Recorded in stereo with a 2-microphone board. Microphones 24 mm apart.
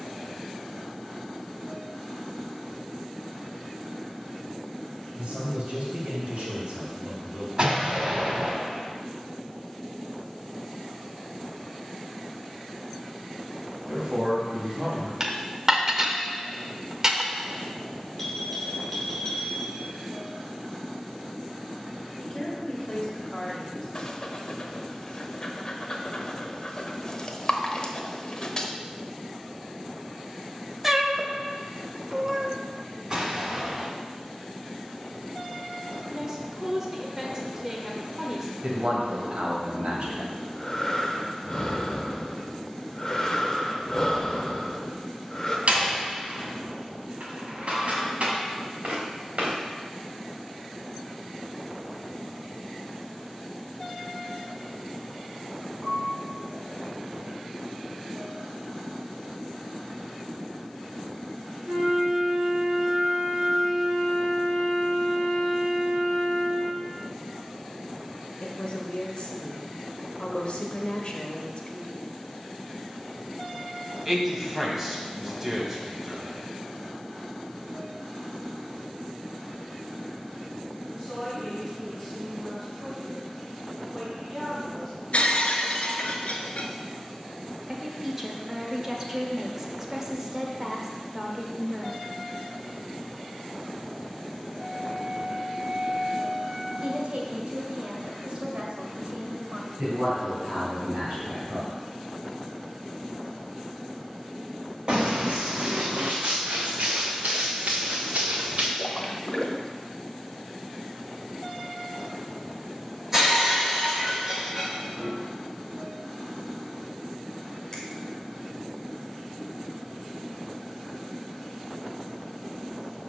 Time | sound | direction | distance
5.2 | a man speaking | 55° right (ahead or behind) | 2.5 m
7.6 | an explosion | 40° right (ahead or behind) | 1.9 m
13.9 | a man speaking | 35° right (ahead or behind) | 2.5 m
15.2 | dishes clattering | 30° right (ahead or behind) | 0.7 m
18.2 | a bell | 15° left (ahead or behind) | 3 m
22.2 | a woman speaking | 25° left (ahead or behind) | 1.6 m
23.9 | breathing | 30° left (ahead or behind) | 0.8 m
30.8 | a cat meowing | 20° right (ahead or behind) | 0.8 m
33.1 | an explosion | 35° right (ahead or behind) | 1.6 m
36.1 | a woman speaking | 20° right (ahead or behind) | 0.8 m
38.6 | a man speaking | 55° right (ahead or behind) | 1.9 m
40.3 | breathing | 20° left (ahead or behind) | 0.9 m
45.7 | a door slam | 65° right (ahead or behind) | 2 m
48.8 | footsteps | 65° right (ahead or behind) | 2.5 m
55.8 | a piano | 20° right (ahead or behind) | 3.5 m
61.6 | a flute | 50° right (ahead or behind) | 2 m
68.4 | a woman speaking | 50° left (ahead or behind) | 1.1 m
74.0 | a man speaking | 5° right (ahead or behind) | 2 m
80.9 | a woman speaking | 10° right (ahead or behind) | 2.5 m
85.1 | breaking glass | 70° left (ahead or behind) | 0.8 m
87.7 | a woman speaking | 20° right (ahead or behind) | 1.0 m
94.6 | a flute | 35° right (ahead or behind) | 3 m
96.8 | a woman speaking | 50° right (ahead or behind) | 1.7 m
99.8 | a man speaking | 40° right (ahead or behind) | 3 m
104.9 | running footsteps | 45° right (ahead or behind) | 1.5 m
108.8 | a splash | 25° left (ahead or behind) | 0.7 m
113.1 | breaking glass | 15° right (ahead or behind) | 3.5 m
115.0 | a piano | centre (ahead or behind) | 3.5 m
117.7 | a finger snap | 30° left (ahead or behind) | 1.4 m